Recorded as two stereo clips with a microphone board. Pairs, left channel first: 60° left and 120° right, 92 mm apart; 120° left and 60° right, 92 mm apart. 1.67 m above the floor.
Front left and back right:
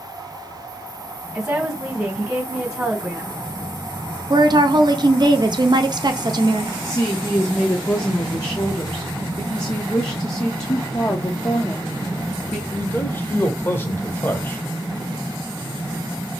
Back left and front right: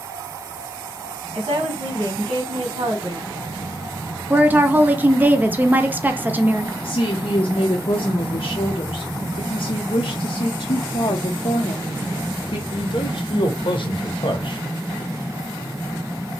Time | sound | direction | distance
1.3 | a woman speaking | 35° right | 1.8 m
4.3 | a woman speaking | 125° right | 0.5 m
6.8 | a woman speaking | 115° left | 0.6 m
12.7 | a man speaking | 125° left | 0.9 m